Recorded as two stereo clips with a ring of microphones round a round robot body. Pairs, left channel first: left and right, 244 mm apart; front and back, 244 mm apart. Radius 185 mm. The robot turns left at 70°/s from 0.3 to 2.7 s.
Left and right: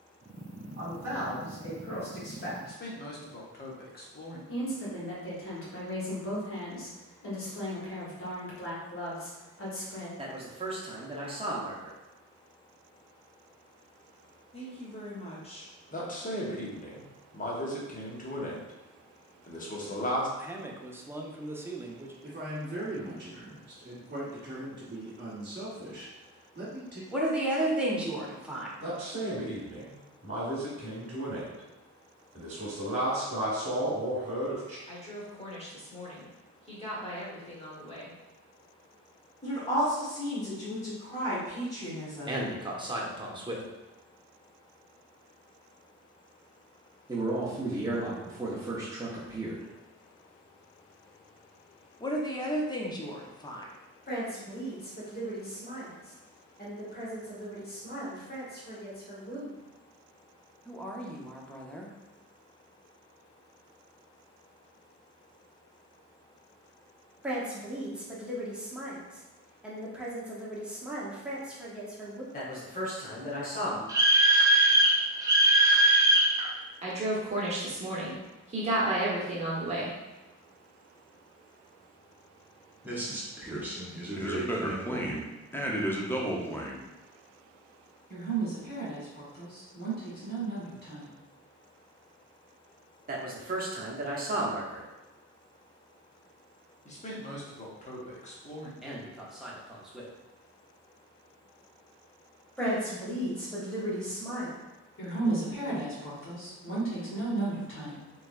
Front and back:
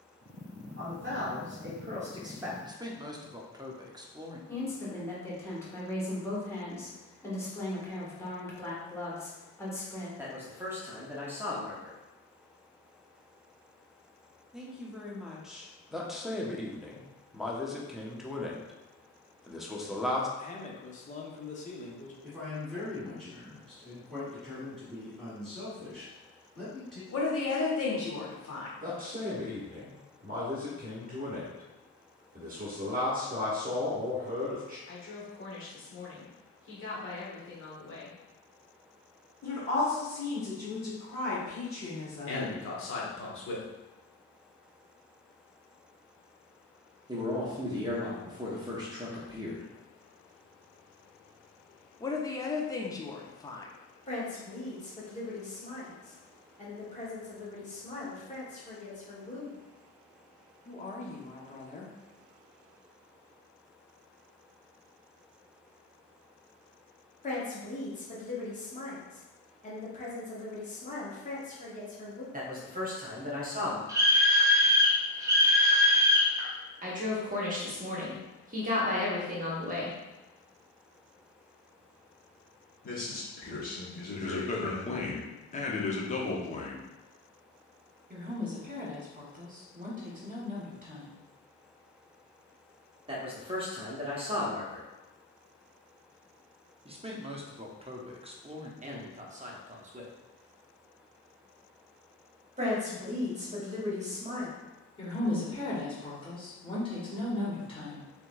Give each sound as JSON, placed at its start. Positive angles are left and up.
{"t": 0.8, "sound": "a man speaking", "azimuth_deg": -145, "distance_m": 1.3}
{"t": 2.6, "sound": "a man speaking", "azimuth_deg": 120, "distance_m": 0.9}
{"t": 4.5, "sound": "a woman speaking", "azimuth_deg": 80, "distance_m": 1.9}
{"t": 10.2, "sound": "a man speaking", "azimuth_deg": -110, "distance_m": 0.8}
{"t": 14.5, "sound": "a woman speaking", "azimuth_deg": 95, "distance_m": 0.9}
{"t": 15.9, "sound": "a man speaking", "azimuth_deg": 90, "distance_m": 0.9}
{"t": 20.4, "sound": "a man speaking", "azimuth_deg": -15, "distance_m": 0.7}
{"t": 22.2, "sound": "a man speaking", "azimuth_deg": -90, "distance_m": 1.6}
{"t": 27.1, "sound": "a woman speaking", "azimuth_deg": -5, "distance_m": 1.3}
{"t": 28.8, "sound": "a man speaking", "azimuth_deg": -140, "distance_m": 1.4}
{"t": 34.9, "sound": "a woman speaking", "azimuth_deg": 25, "distance_m": 1.5}
{"t": 39.4, "sound": "a woman speaking", "azimuth_deg": 35, "distance_m": 1.8}
{"t": 42.2, "sound": "a man speaking", "azimuth_deg": -20, "distance_m": 1.2}
{"t": 47.1, "sound": "a man speaking", "azimuth_deg": -140, "distance_m": 0.7}
{"t": 52.0, "sound": "a woman speaking", "azimuth_deg": 50, "distance_m": 0.7}
{"t": 54.1, "sound": "a woman speaking", "azimuth_deg": 55, "distance_m": 1.8}
{"t": 60.6, "sound": "a woman speaking", "azimuth_deg": 10, "distance_m": 0.9}
{"t": 67.2, "sound": "a woman speaking", "azimuth_deg": -10, "distance_m": 1.3}
{"t": 72.3, "sound": "a man speaking", "azimuth_deg": 135, "distance_m": 1.4}
{"t": 73.9, "sound": "a scream", "azimuth_deg": -135, "distance_m": 0.8}
{"t": 76.8, "sound": "a woman speaking", "azimuth_deg": -140, "distance_m": 1.0}
{"t": 82.8, "sound": "a man speaking", "azimuth_deg": -10, "distance_m": 1.6}
{"t": 84.2, "sound": "a man speaking", "azimuth_deg": 15, "distance_m": 0.8}
{"t": 88.1, "sound": "a woman speaking", "azimuth_deg": 130, "distance_m": 1.8}
{"t": 93.1, "sound": "a man speaking", "azimuth_deg": -120, "distance_m": 0.9}
{"t": 96.8, "sound": "a man speaking", "azimuth_deg": 130, "distance_m": 0.9}
{"t": 98.8, "sound": "a man speaking", "azimuth_deg": -175, "distance_m": 0.7}
{"t": 102.6, "sound": "a woman speaking", "azimuth_deg": 170, "distance_m": 1.4}
{"t": 105.0, "sound": "a woman speaking", "azimuth_deg": 65, "distance_m": 2.0}